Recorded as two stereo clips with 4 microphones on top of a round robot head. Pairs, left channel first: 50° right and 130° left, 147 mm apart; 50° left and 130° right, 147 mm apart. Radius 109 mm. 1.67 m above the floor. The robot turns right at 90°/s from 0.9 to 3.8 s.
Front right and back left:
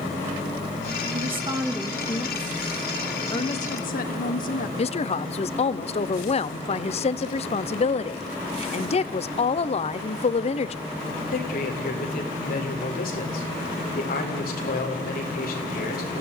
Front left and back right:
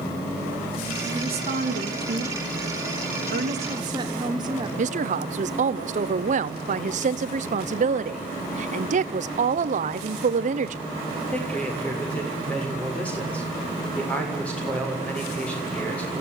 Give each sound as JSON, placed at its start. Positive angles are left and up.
{"t": 1.1, "sound": "a woman speaking", "azimuth_deg": 165, "distance_m": 3.0}
{"t": 3.3, "sound": "a woman speaking", "azimuth_deg": -115, "distance_m": 2.5}
{"t": 4.8, "sound": "a woman speaking", "azimuth_deg": -95, "distance_m": 1.0}
{"t": 11.3, "sound": "a man speaking", "azimuth_deg": -35, "distance_m": 7.0}